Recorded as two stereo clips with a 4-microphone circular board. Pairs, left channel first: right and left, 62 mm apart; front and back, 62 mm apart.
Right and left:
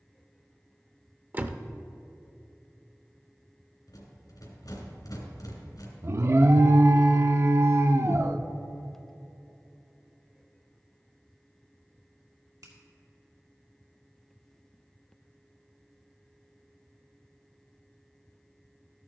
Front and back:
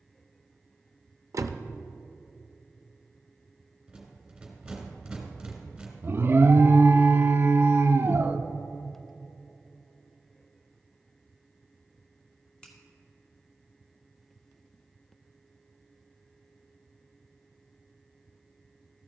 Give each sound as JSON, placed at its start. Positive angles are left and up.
{"t": 1.3, "sound": "a door slam", "azimuth_deg": 150, "distance_m": 0.6}
{"t": 3.9, "sound": "a rattle", "azimuth_deg": -100, "distance_m": 2.5}
{"t": 6.0, "sound": "an alarm", "azimuth_deg": 130, "distance_m": 0.6}
{"t": 12.6, "sound": "a finger snap", "azimuth_deg": 80, "distance_m": 2.5}